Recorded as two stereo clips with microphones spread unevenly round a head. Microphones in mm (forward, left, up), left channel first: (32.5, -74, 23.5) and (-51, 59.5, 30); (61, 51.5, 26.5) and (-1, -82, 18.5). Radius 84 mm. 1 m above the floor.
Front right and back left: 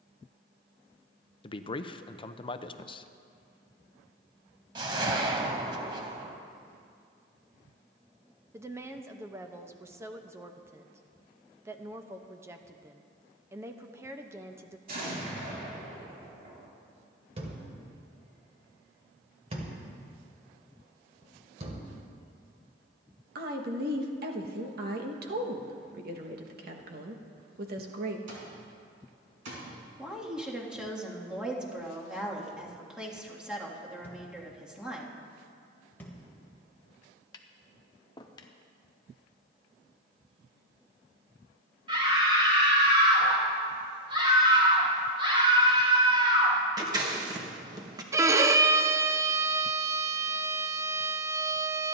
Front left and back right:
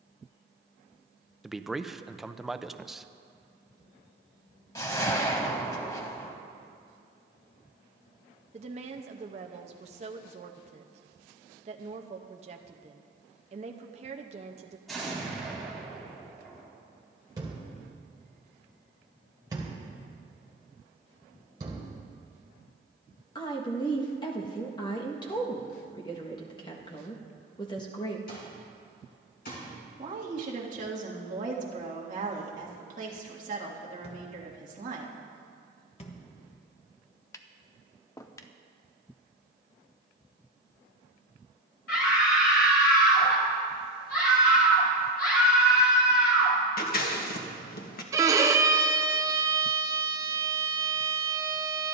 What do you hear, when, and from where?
1.4 s a man speaking: 30° right, 0.5 m
4.8 s a whoosh: 100° left, 0.9 m
8.5 s a woman speaking: 165° right, 0.8 m
14.9 s an explosion: 155° left, 2.5 m
17.4 s a thud: 175° left, 2.0 m
23.4 s a woman speaking: 125° left, 1.4 m
28.3 s an alarm clock: 105° left, 4 m
30.0 s a woman speaking: 155° right, 2 m
34.0 s a thud: 20° left, 1.6 m
37.3 s tapping: 5° left, 0.6 m
41.9 s a scream: 60° left, 4 m
46.8 s scissors: 55° left, 1.3 m
48.1 s a violin: 170° right, 0.6 m